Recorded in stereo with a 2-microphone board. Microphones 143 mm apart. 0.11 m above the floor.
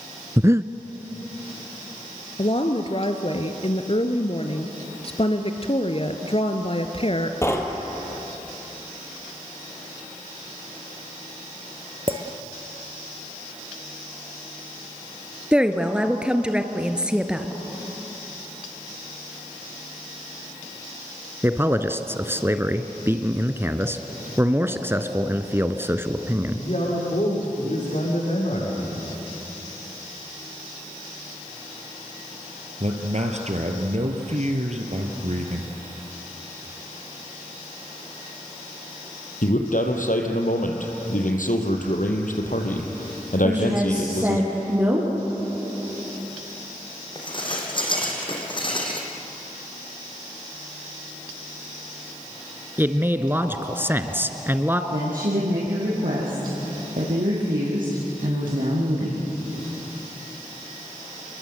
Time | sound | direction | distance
0.4 | breathing | 20° right (ahead or behind) | 0.5 m
2.4 | a woman speaking | 45° left (ahead or behind) | 1.6 m
7.4 | knocking | 20° left (ahead or behind) | 2 m
12.1 | a clink | 45° right (ahead or behind) | 1.6 m
15.5 | a woman speaking | 5° right (ahead or behind) | 1.5 m
21.4 | a man speaking | 15° right (ahead or behind) | 1.1 m
26.6 | a man speaking | 50° left (ahead or behind) | 9.5 m
32.8 | a man speaking | 50° right (ahead or behind) | 2.5 m
39.4 | a man speaking | 70° left (ahead or behind) | 3 m
43.4 | a woman speaking | 20° right (ahead or behind) | 4 m
47.1 | dishes clattering | 35° left (ahead or behind) | 3.5 m
52.8 | a man speaking | 15° right (ahead or behind) | 1.2 m
54.9 | a woman speaking | 70° right (ahead or behind) | 6 m